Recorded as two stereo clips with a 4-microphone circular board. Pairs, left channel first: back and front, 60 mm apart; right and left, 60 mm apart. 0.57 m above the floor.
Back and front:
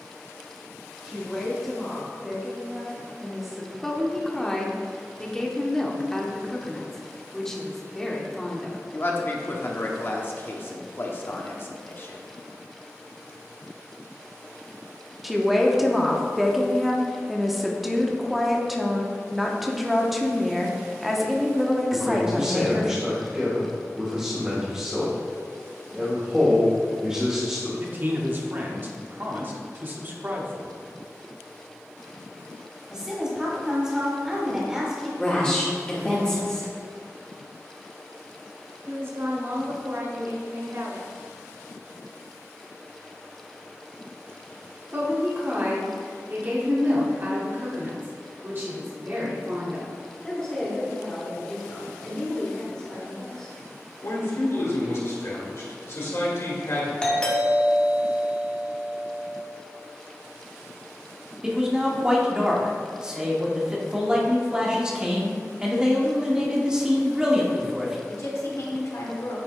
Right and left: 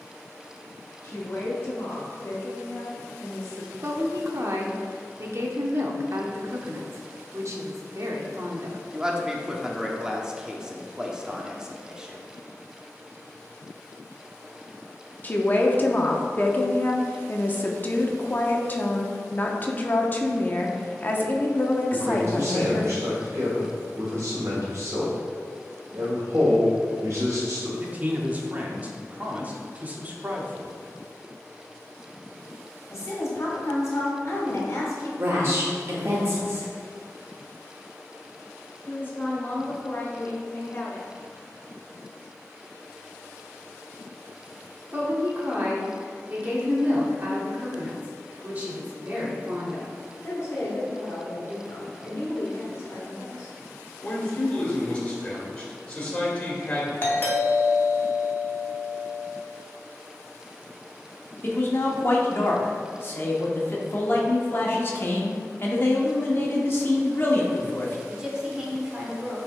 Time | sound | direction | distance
1.0 | a woman speaking | 85° right | 1.3 m
3.8 | a woman speaking | 100° left | 1.0 m
8.9 | a man speaking | 160° left | 0.9 m
15.2 | a woman speaking | 85° right | 0.7 m
21.9 | a man speaking | 70° left | 1.4 m
27.8 | a man speaking | 40° left | 1.0 m
32.9 | a woman speaking | 75° right | 1.7 m
35.2 | a woman speaking | 115° left | 1.6 m
38.9 | a woman speaking | 35° right | 2 m
44.9 | a woman speaking | 40° left | 1.3 m
50.2 | a woman speaking | 115° right | 1.5 m
54.0 | a man speaking | 160° right | 2 m
57.0 | a doorbell | 115° right | 1.8 m
61.4 | a man speaking | 70° right | 1.1 m
68.1 | a woman speaking | 165° left | 1.4 m